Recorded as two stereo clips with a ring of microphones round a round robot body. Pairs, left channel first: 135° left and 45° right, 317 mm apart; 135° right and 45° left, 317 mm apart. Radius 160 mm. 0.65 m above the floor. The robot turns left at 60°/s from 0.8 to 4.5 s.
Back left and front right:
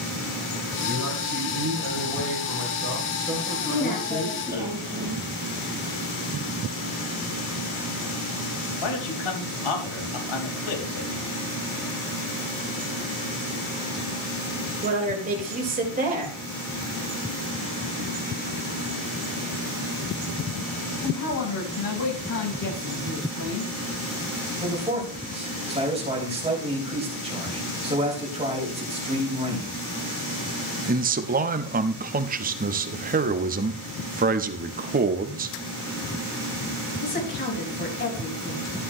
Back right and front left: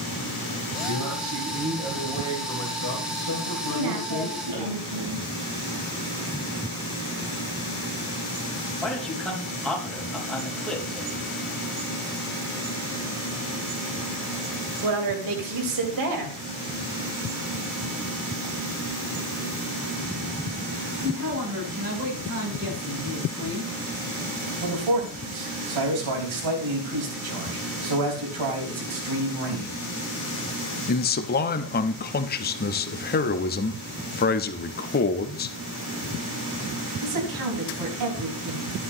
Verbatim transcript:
Do not see any other way for myself. Stuff with my face. Why don't you come on, on the cliff? Whatever makes you sit there. And how on earth can I wait time gets into this claim? On the fourth piece, Cyrus Harding slightly increased the charge so as to try its extreme range. In Sublime Unconsciousness of Heroism, Fraser records, this accounted for everything.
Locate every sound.
0.8 s a man speaking: 20° left, 3 m; by 4.7 s 160° left, 3 m
3.6 s a woman speaking: 85° left, 6 m; by 5.2 s 35° left, 6 m
8.8 s a man speaking: 135° left, 4 m
14.8 s a woman speaking: 20° left, 4 m
21.0 s a man speaking: 95° left, 9.5 m
24.6 s a man speaking: 25° left, 4.5 m
30.9 s a man speaking: 95° right, 0.9 m
37.0 s a woman speaking: 75° left, 5 m